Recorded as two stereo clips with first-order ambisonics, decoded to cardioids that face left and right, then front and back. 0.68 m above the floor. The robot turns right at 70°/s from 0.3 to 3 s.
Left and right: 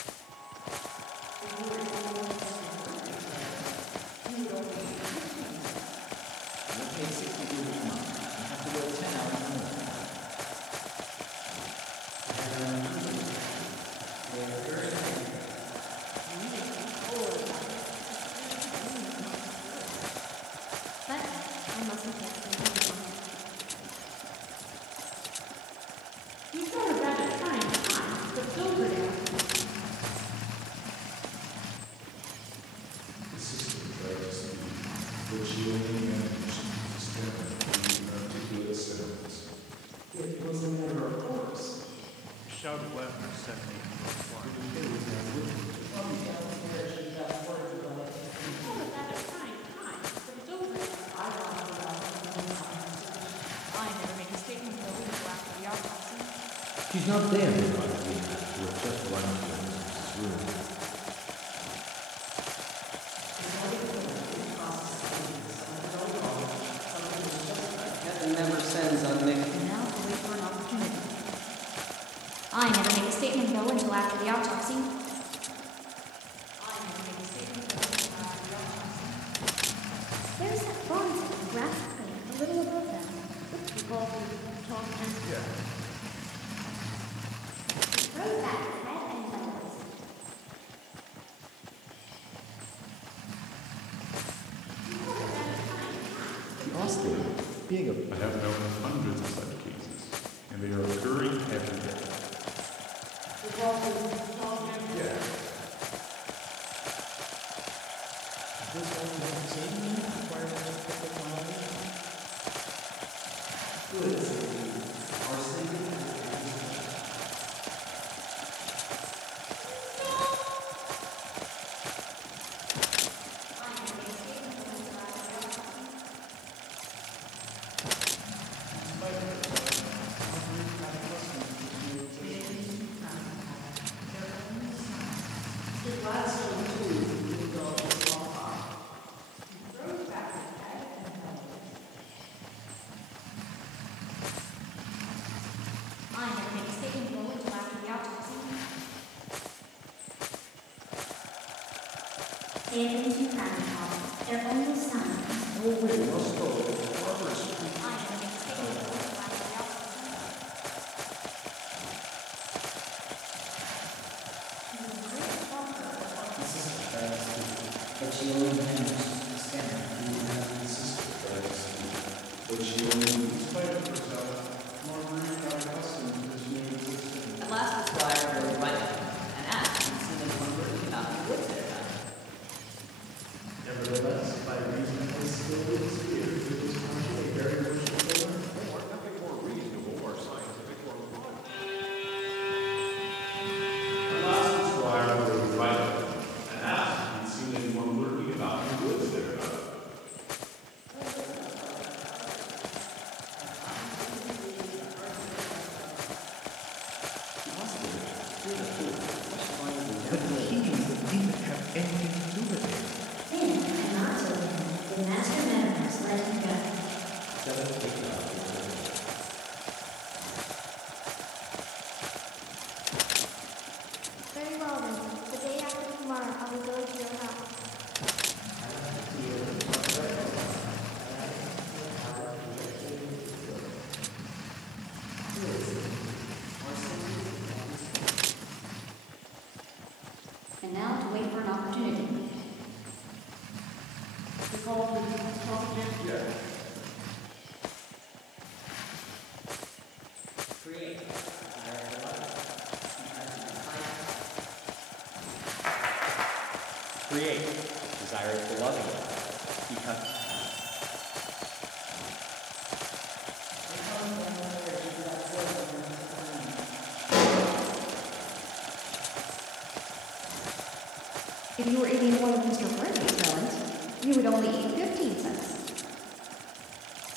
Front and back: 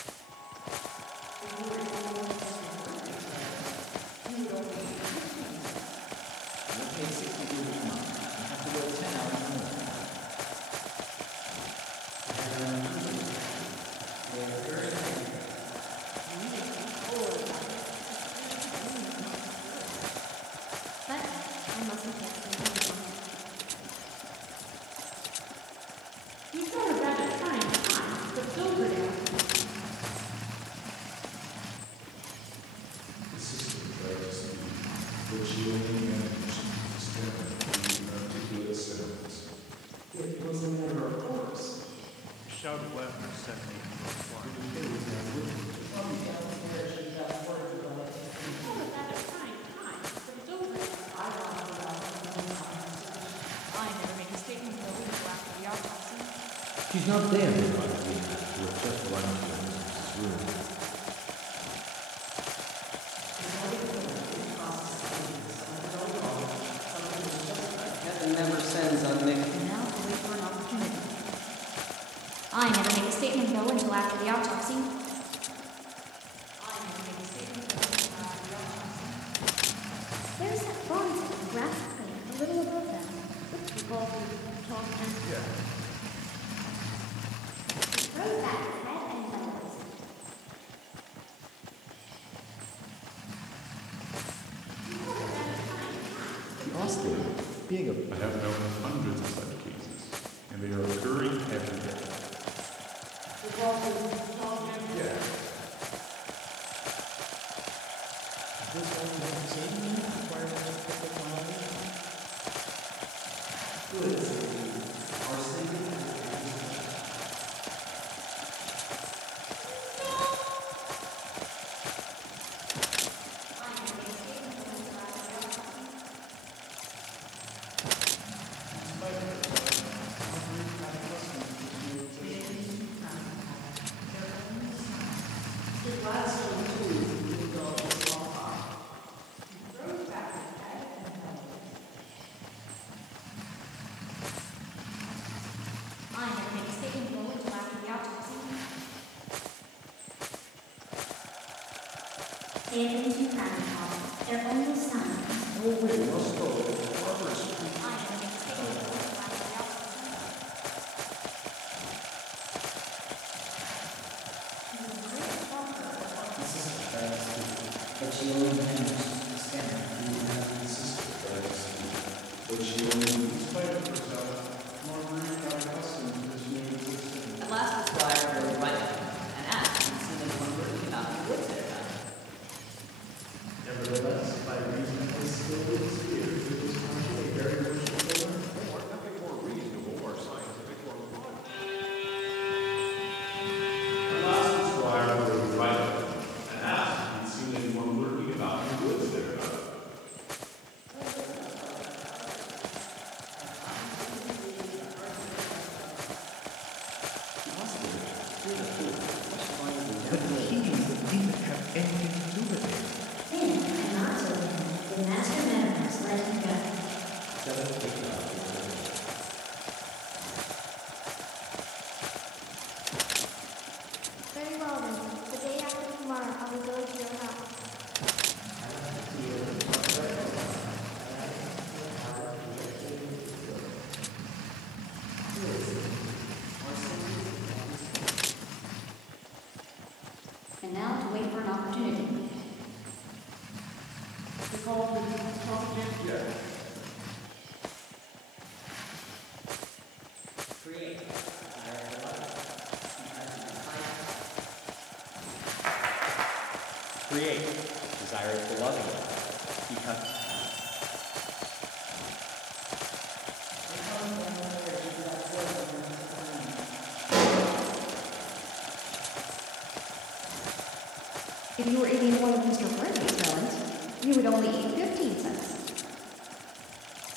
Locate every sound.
1.4 s a woman speaking: 85° right, 1.5 m; by 6.0 s 25° left, 1.5 m
6.7 s a man speaking: 55° left, 0.9 m
12.2 s a man speaking: 75° right, 2.5 m
16.3 s a man speaking: 175° right, 0.8 m
21.1 s a woman speaking: 120° left, 0.7 m
26.5 s a woman speaking: 165° right, 0.7 m
33.3 s a man speaking: 105° right, 1.9 m
40.1 s a woman speaking: 145° right, 2.0 m
42.5 s a man speaking: 25° left, 0.5 m
44.4 s a man speaking: 90° right, 0.7 m
45.7 s a woman speaking: straight ahead, 2.5 m
48.4 s a woman speaking: straight behind, 0.9 m
51.1 s a woman speaking: 125° left, 1.5 m
53.7 s a woman speaking: 170° right, 0.6 m
56.9 s a man speaking: 175° left, 0.6 m
63.4 s a man speaking: 110° left, 2.5 m
67.7 s a man speaking: 35° right, 0.8 m
69.5 s a woman speaking: 75° left, 0.6 m
72.5 s a woman speaking: 160° right, 0.6 m
76.6 s a woman speaking: 90° left, 1.5 m
80.4 s a woman speaking: 50° right, 0.7 m
83.8 s a woman speaking: 60° left, 0.5 m
87.9 s a woman speaking: 5° right, 1.4 m
94.8 s a woman speaking: 125° right, 2 m
96.7 s a man speaking: 85° right, 0.5 m
98.1 s a man speaking: 125° left, 0.8 m
103.4 s a woman speaking: 150° right, 1.8 m
108.6 s a man speaking: 160° right, 0.7 m
113.9 s a woman speaking: 160° left, 2.5 m
119.6 s crying: 100° right, 0.9 m
123.5 s a woman speaking: 165° right, 2.5 m
128.7 s a man speaking: 60° right, 1.1 m
132.2 s a woman speaking: 5° left, 0.8 m
135.7 s a woman speaking: 170° left, 1.6 m
139.5 s a woman speaking: 135° left, 2.5 m
146.1 s a woman speaking: 45° left, 1.0 m
152.7 s a woman speaking: 145° right, 1.9 m
155.6 s a man speaking: 25° left, 0.9 m
157.8 s a woman speaking: 135° left, 0.8 m
164.7 s a woman speaking: 10° left, 1.3 m
166.4 s a man speaking: 145° right, 1.4 m
170.6 s a man speaking: 70° right, 2.5 m
173.2 s a man speaking: 45° right, 1.4 m
177.4 s a man speaking: 175° left, 1.0 m
183.6 s a man speaking: 95° right, 1.8 m
188.5 s a man speaking: 105° right, 0.9 m
191.4 s a violin: 50° left, 2.0 m
194.1 s a man speaking: 10° right, 1.6 m
200.9 s a man speaking: 130° right, 2 m
207.4 s a man speaking: 160° left, 0.8 m
210.1 s a man speaking: 10° left, 0.7 m
213.3 s a woman speaking: 60° right, 2 m
217.4 s a man speaking: 125° left, 1.3 m
224.3 s a woman speaking: 45° left, 0.7 m
228.6 s a man speaking: 150° left, 1.1 m
235.3 s a woman speaking: 135° left, 1.5 m
240.6 s a woman speaking: 70° right, 1.2 m
244.5 s a woman speaking: 160° right, 1.0 m
250.5 s a man speaking: 170° left, 1.0 m
255.6 s a clap: 170° left, 1.0 m
256.9 s a man speaking: 45° right, 0.6 m
260.1 s a chime: 115° right, 0.9 m
263.7 s a woman speaking: 145° right, 1.5 m
267.1 s a pop: 125° left, 1.0 m
271.6 s a woman speaking: 10° left, 0.6 m